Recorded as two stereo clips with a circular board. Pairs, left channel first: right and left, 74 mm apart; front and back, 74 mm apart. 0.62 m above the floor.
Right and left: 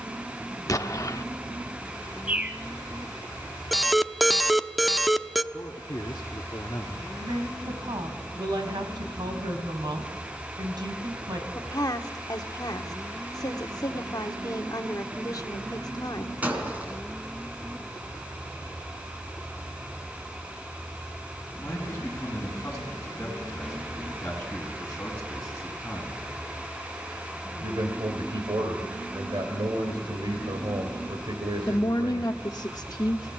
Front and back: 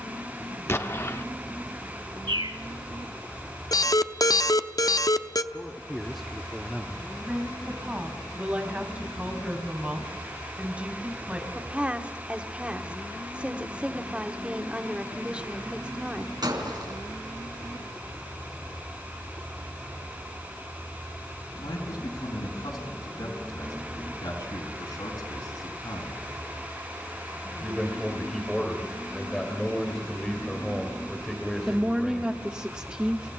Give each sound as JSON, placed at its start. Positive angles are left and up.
{"t": 0.7, "sound": "an explosion", "azimuth_deg": -50, "distance_m": 0.8}
{"t": 2.3, "sound": "a bird", "azimuth_deg": 165, "distance_m": 1.5}
{"t": 3.7, "sound": "an alarm", "azimuth_deg": 0, "distance_m": 0.7}
{"t": 5.5, "sound": "a man speaking", "azimuth_deg": -90, "distance_m": 1.2}
{"t": 7.2, "sound": "a woman speaking", "azimuth_deg": 105, "distance_m": 3.5}
{"t": 11.6, "sound": "a woman speaking", "azimuth_deg": -105, "distance_m": 1.4}
{"t": 16.4, "sound": "breaking glass", "azimuth_deg": 160, "distance_m": 4.0}
{"t": 21.6, "sound": "a man speaking", "azimuth_deg": -10, "distance_m": 4.5}
{"t": 27.6, "sound": "a man speaking", "azimuth_deg": 85, "distance_m": 3.0}
{"t": 31.7, "sound": "a woman speaking", "azimuth_deg": -105, "distance_m": 1.0}